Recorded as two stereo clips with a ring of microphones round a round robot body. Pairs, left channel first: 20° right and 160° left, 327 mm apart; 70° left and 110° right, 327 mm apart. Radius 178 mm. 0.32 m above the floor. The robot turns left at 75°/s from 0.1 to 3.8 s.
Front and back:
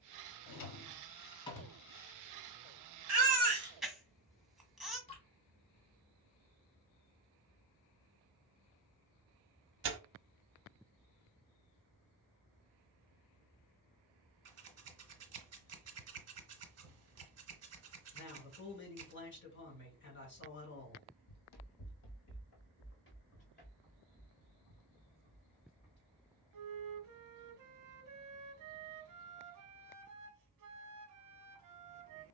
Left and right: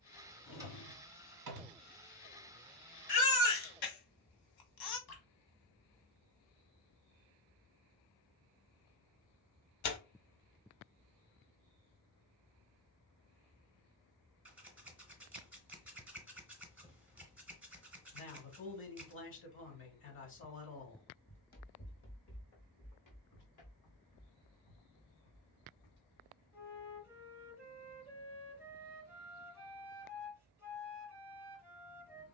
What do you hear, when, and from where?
0.5 s a drawer: 20° right, 1.1 m; by 1.8 s 120° right, 1.1 m
3.1 s a baby crying: 120° left, 1.7 m; by 5.0 s 70° left, 1.7 m
5.1 s dripping: 50° left, 2.5 m
9.8 s tearing paper: 105° left, 1.0 m
14.4 s scissors: 165° left, 1.2 m
18.1 s a man speaking: 25° left, 2.5 m
21.3 s running footsteps: 5° right, 1.1 m; by 26.4 s 50° left, 4 m
26.5 s a flute: 165° left, 1.0 m